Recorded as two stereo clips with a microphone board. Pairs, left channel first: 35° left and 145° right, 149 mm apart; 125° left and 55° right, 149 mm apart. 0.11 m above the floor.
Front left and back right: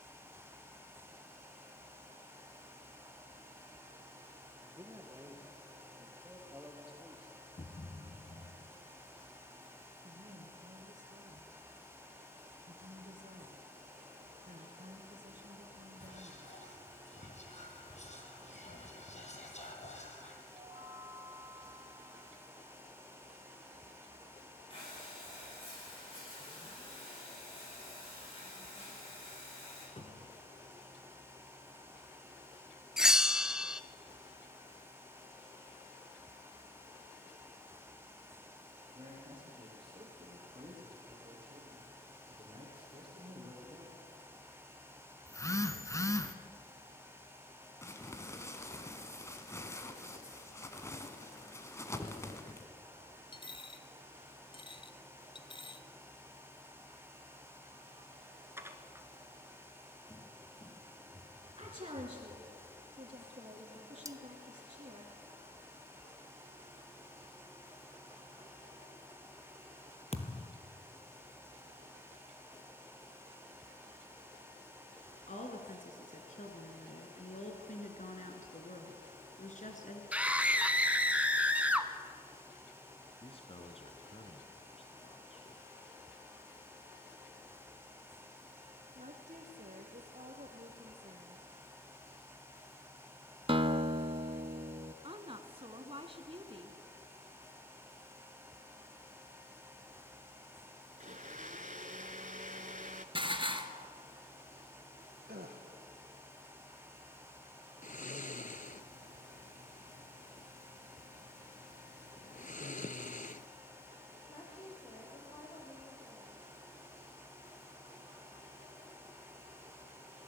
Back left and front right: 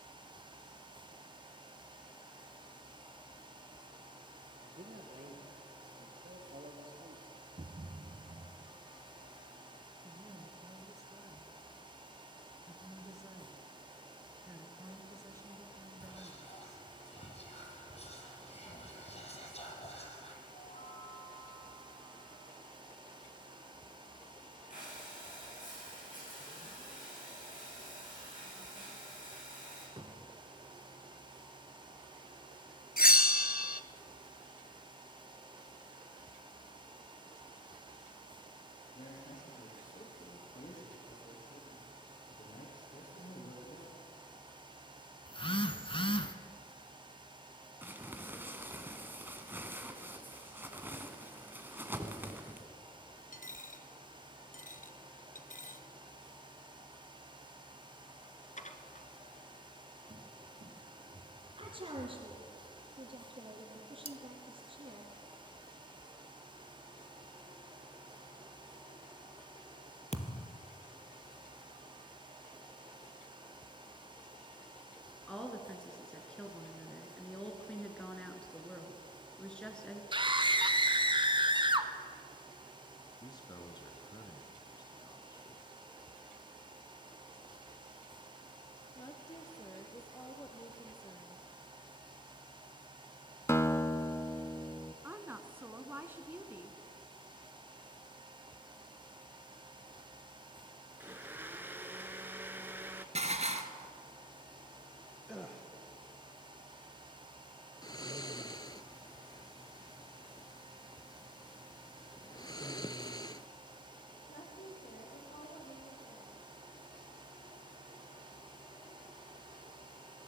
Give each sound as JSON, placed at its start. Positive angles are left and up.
{"t": 4.6, "sound": "a man speaking", "azimuth_deg": -80, "distance_m": 3.5}
{"t": 7.6, "sound": "a thud", "azimuth_deg": -15, "distance_m": 0.9}
{"t": 10.0, "sound": "a woman speaking", "azimuth_deg": -125, "distance_m": 3.0}
{"t": 16.0, "sound": "whispering", "azimuth_deg": 75, "distance_m": 4.5}
{"t": 20.5, "sound": "a chime", "azimuth_deg": 145, "distance_m": 8.5}
{"t": 24.7, "sound": "breathing", "azimuth_deg": 90, "distance_m": 9.0}
{"t": 30.0, "sound": "a cupboard door", "azimuth_deg": -5, "distance_m": 2.5}
{"t": 33.0, "sound": "a bell", "azimuth_deg": 130, "distance_m": 0.7}
{"t": 38.8, "sound": "a man speaking", "azimuth_deg": 155, "distance_m": 7.5}
{"t": 45.3, "sound": "a phone buzzing", "azimuth_deg": 90, "distance_m": 1.3}
{"t": 47.8, "sound": "crumpling", "azimuth_deg": 0, "distance_m": 1.8}
{"t": 53.3, "sound": "a dropped coin", "azimuth_deg": 95, "distance_m": 0.9}
{"t": 58.6, "sound": "dishes clattering", "azimuth_deg": 145, "distance_m": 1.6}
{"t": 60.1, "sound": "a cupboard door", "azimuth_deg": -25, "distance_m": 9.0}
{"t": 61.6, "sound": "a woman speaking", "azimuth_deg": -100, "distance_m": 3.0}
{"t": 64.0, "sound": "cutlery clinking", "azimuth_deg": 155, "distance_m": 0.9}
{"t": 70.1, "sound": "a thud", "azimuth_deg": 80, "distance_m": 1.5}
{"t": 75.3, "sound": "a woman speaking", "azimuth_deg": 40, "distance_m": 2.5}
{"t": 80.1, "sound": "a scream", "azimuth_deg": -70, "distance_m": 1.5}
{"t": 83.2, "sound": "a man speaking", "azimuth_deg": 70, "distance_m": 1.9}
{"t": 89.0, "sound": "a woman speaking", "azimuth_deg": -175, "distance_m": 2.5}
{"t": 93.5, "sound": "a guitar", "azimuth_deg": -175, "distance_m": 0.7}
{"t": 95.0, "sound": "a woman speaking", "azimuth_deg": -125, "distance_m": 1.6}
{"t": 101.0, "sound": "a blender", "azimuth_deg": -130, "distance_m": 1.1}
{"t": 103.2, "sound": "dishes clattering", "azimuth_deg": -95, "distance_m": 1.5}
{"t": 105.3, "sound": "a gasp", "azimuth_deg": -150, "distance_m": 3.0}
{"t": 107.8, "sound": "snoring", "azimuth_deg": 60, "distance_m": 0.7}
{"t": 114.3, "sound": "a woman speaking", "azimuth_deg": 95, "distance_m": 7.0}